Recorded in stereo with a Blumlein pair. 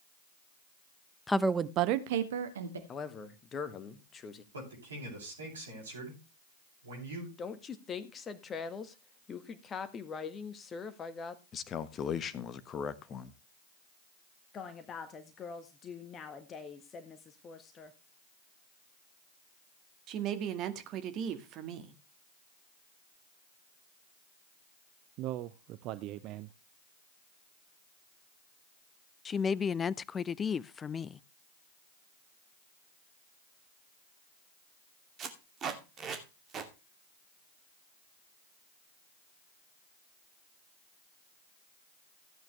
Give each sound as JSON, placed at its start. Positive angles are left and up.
{"t": 1.3, "sound": "a woman speaking", "azimuth_deg": 10, "distance_m": 0.8}
{"t": 2.9, "sound": "a man speaking", "azimuth_deg": 25, "distance_m": 1.8}
{"t": 4.5, "sound": "a man speaking", "azimuth_deg": -70, "distance_m": 8.5}
{"t": 7.4, "sound": "a woman speaking", "azimuth_deg": 20, "distance_m": 1.7}
{"t": 11.5, "sound": "a man speaking", "azimuth_deg": 25, "distance_m": 1.3}
{"t": 14.5, "sound": "a woman speaking", "azimuth_deg": 25, "distance_m": 1.6}
{"t": 20.1, "sound": "a woman speaking", "azimuth_deg": -35, "distance_m": 1.7}
{"t": 25.2, "sound": "a man speaking", "azimuth_deg": -40, "distance_m": 0.6}
{"t": 29.2, "sound": "a woman speaking", "azimuth_deg": 20, "distance_m": 0.5}
{"t": 35.2, "sound": "tape being pulled", "azimuth_deg": -30, "distance_m": 2.5}